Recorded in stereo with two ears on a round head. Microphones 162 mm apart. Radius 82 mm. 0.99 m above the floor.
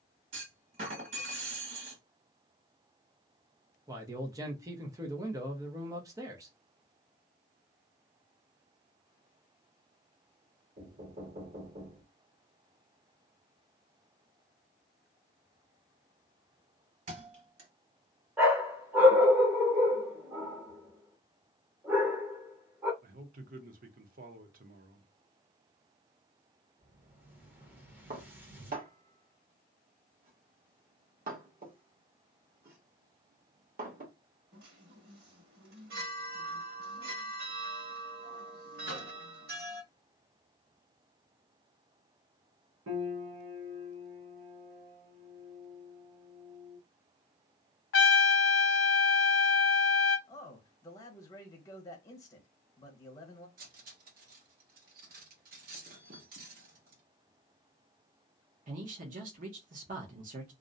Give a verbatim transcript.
Why, the old gent peeping through the window of the room upstairs. To goodness we can follow it tomorrow. Oh, the lab was ready to go that instant, but the eleven one... Anish had just reached the spot in search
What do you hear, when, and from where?
0.3 s a clunk: 45° right (ahead or behind), 1.3 m
3.9 s a man speaking: 20° right (ahead or behind), 0.5 m
10.8 s knocking: 35° right (ahead or behind), 0.8 m
17.1 s a thud: 45° right (ahead or behind), 1.3 m
18.4 s a dog barking: 10° right (ahead or behind), 0.8 m
23.0 s a man speaking: 45° right (ahead or behind), 0.6 m
26.8 s an explosion: 10° right (ahead or behind), 0.9 m
28.1 s dishes clattering: 50° right (ahead or behind), 1.0 m
34.5 s a chime: 55° right (ahead or behind), 1.2 m
38.8 s a microwave: 75° right (ahead or behind), 1.6 m
42.9 s a piano: 70° right (ahead or behind), 1.0 m
47.9 s a trumpet: 75° left (ahead or behind), 0.7 m
50.3 s a man speaking: 20° left (ahead or behind), 0.9 m
53.6 s cutlery clinking: 55° right (ahead or behind), 0.9 m
58.7 s a man speaking: 45° right (ahead or behind), 0.8 m